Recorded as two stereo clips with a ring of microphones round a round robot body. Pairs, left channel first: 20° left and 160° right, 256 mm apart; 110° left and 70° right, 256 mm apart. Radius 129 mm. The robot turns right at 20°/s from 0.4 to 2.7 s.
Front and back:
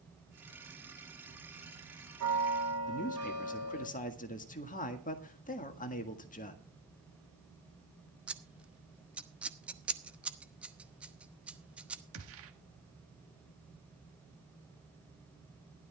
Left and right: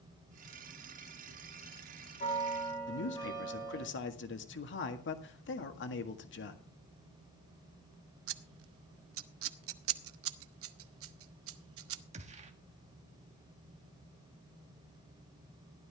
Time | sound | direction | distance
1.3 | a bell | 160° left | 7.5 m
2.9 | a man speaking | 75° left | 1.7 m
8.3 | scissors | 75° right | 0.8 m
12.1 | a gunshot | 130° right | 1.5 m